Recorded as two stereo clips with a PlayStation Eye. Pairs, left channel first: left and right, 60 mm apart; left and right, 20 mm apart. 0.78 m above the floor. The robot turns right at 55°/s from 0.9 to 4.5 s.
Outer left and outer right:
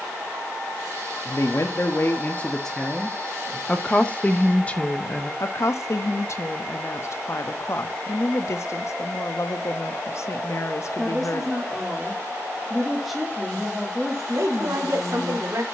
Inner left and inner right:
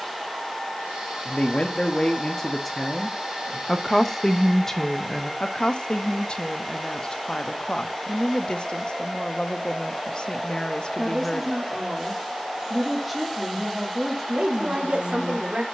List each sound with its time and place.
1.2 s a man speaking: 90° left, 1.0 m; by 3.6 s 140° right, 1.0 m
3.7 s a woman speaking: 15° left (ahead or behind), 0.9 m; by 5.3 s 20° left (ahead or behind), 0.9 m
5.4 s a woman speaking: 50° left (ahead or behind), 0.8 m
11.0 s a woman speaking: centre (ahead or behind), 2.5 m
14.3 s a woman speaking: 55° right (ahead or behind), 2.5 m